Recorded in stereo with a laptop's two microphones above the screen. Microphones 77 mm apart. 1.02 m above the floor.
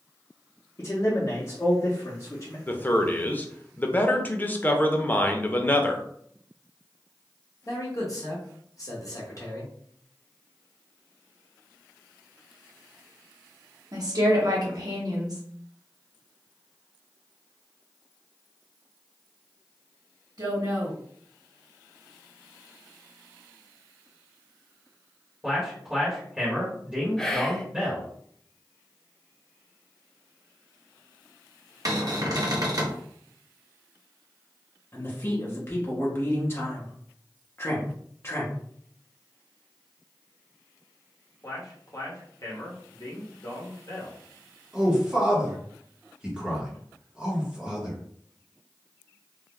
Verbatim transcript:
It eliminates all difference, which means... The third is, the better to discover the mind of another. Very good, sir, said the secretary. I stared at my companions. Don't know. Flash, clash, hammer, ding, dong, bell. And the feet of the people were beating time. Tramp, tramp. Flash, clash, hammer, ding, dong, bell. Oh, Father, he cried. Oh, Father.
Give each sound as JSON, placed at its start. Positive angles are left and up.
{"t": 0.8, "sound": "a man speaking", "side_deg": 35, "distance_m": 0.7}
{"t": 2.7, "sound": "a man speaking", "side_deg": 25, "distance_m": 0.5}
{"t": 7.7, "sound": "a man speaking", "side_deg": 45, "distance_m": 0.8}
{"t": 13.9, "sound": "a woman speaking", "side_deg": -55, "distance_m": 0.9}
{"t": 20.4, "sound": "a woman speaking", "side_deg": -50, "distance_m": 1.3}
{"t": 25.4, "sound": "a man speaking", "side_deg": -15, "distance_m": 1.1}
{"t": 27.2, "sound": "whispering", "side_deg": 10, "distance_m": 0.5}
{"t": 31.9, "sound": "a cupboard door", "side_deg": -50, "distance_m": 0.7}
{"t": 34.9, "sound": "a man speaking", "side_deg": 30, "distance_m": 0.8}
{"t": 41.4, "sound": "a man speaking", "side_deg": 45, "distance_m": 0.8}
{"t": 44.7, "sound": "a man speaking", "side_deg": -15, "distance_m": 0.9}